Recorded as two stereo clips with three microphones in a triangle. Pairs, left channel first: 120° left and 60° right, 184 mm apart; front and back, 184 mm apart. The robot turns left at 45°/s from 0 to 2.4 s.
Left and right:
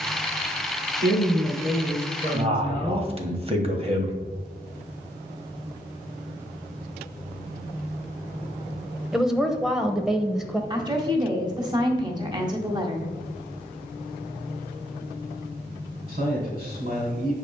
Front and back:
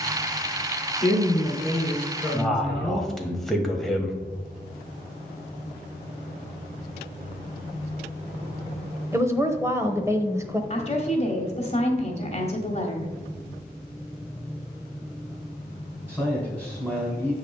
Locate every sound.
1.0 s a woman speaking: 55° right, 3 m; by 3.1 s 120° right, 3 m
2.3 s a man speaking: 85° right, 1.5 m
9.1 s a woman speaking: 145° right, 0.9 m
10.7 s a woman speaking: 10° right, 1.7 m
16.1 s a man speaking: 105° right, 2.5 m